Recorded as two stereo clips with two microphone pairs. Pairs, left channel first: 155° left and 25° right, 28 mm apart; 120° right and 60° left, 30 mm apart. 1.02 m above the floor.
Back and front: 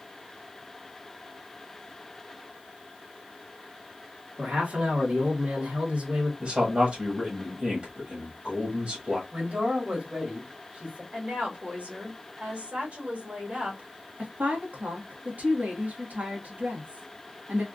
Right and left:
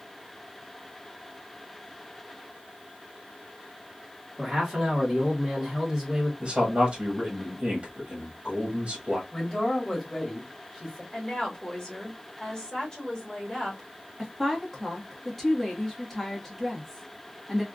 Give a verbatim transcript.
For half an hour, the old man held his way with... This ought not to be written in ink, but in golden splotch. When Dora was ready, she said... And now, Poyser, as Satchel is laid up... At five o'clock, the two ladies retired to dress, and at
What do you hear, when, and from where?
4.4 s a man speaking: 20° right, 1.6 m
6.4 s a man speaking: 5° left, 1.4 m
9.3 s a man speaking: 55° right, 2 m
11.1 s a woman speaking: 55° right, 2 m
14.2 s a woman speaking: 35° right, 1.5 m